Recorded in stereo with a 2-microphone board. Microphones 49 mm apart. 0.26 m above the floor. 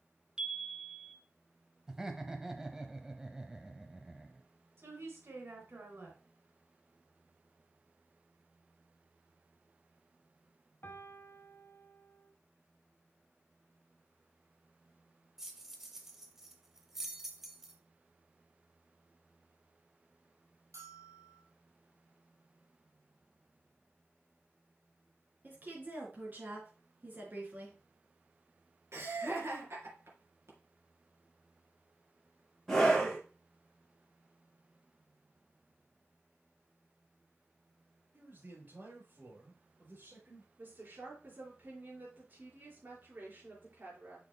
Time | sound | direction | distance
0.4 | a chime | 20° right (ahead or behind) | 0.7 m
1.9 | laughter | 10° right (ahead or behind) | 1.0 m
4.8 | a woman speaking | 55° right (ahead or behind) | 2.5 m
10.8 | a piano | 55° left (ahead or behind) | 0.9 m
15.4 | keys jangling | 5° right (ahead or behind) | 1.5 m
20.7 | a bell | 85° right | 2.5 m
25.4 | a woman speaking | 40° right (ahead or behind) | 4 m
28.9 | laughter | 60° right (ahead or behind) | 4 m
32.7 | a scream | 5° left (ahead or behind) | 3 m
38.1 | a man speaking | 40° right (ahead or behind) | 5 m
40.6 | a woman speaking | 45° right (ahead or behind) | 5 m